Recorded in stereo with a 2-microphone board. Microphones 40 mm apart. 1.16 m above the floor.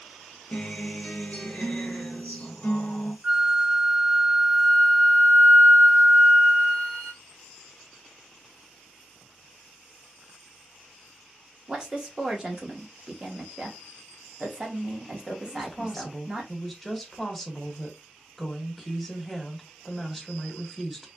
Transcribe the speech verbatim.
What's this for, gentlemen? Began Macbeth, but suddenly, as though beside himself, not... It was just possible that, going keys in hand, the master might refuse to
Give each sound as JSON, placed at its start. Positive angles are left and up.
{"t": 0.5, "sound": "a guitar", "side_deg": 35, "distance_m": 0.8}
{"t": 3.2, "sound": "a flute", "side_deg": -30, "distance_m": 0.9}
{"t": 11.7, "sound": "a woman speaking", "side_deg": -25, "distance_m": 1.0}
{"t": 15.4, "sound": "a woman speaking", "side_deg": 5, "distance_m": 1.0}